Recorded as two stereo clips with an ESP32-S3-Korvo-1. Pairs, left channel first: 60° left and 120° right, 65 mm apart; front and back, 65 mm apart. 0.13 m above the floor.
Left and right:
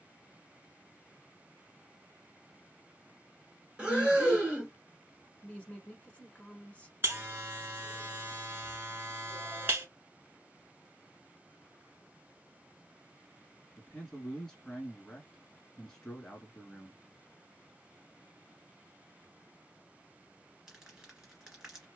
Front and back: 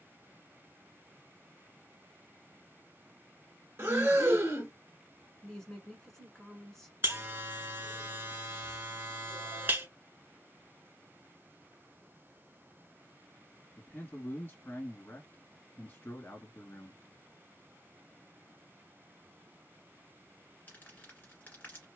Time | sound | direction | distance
3.8 | breathing | 175° left | 1.6 m
5.4 | a woman speaking | 65° left | 1.1 m
7.0 | a buzzer | 150° right | 1.1 m
13.8 | a man speaking | 15° right | 1.4 m
20.7 | crumpling | 45° right | 1.9 m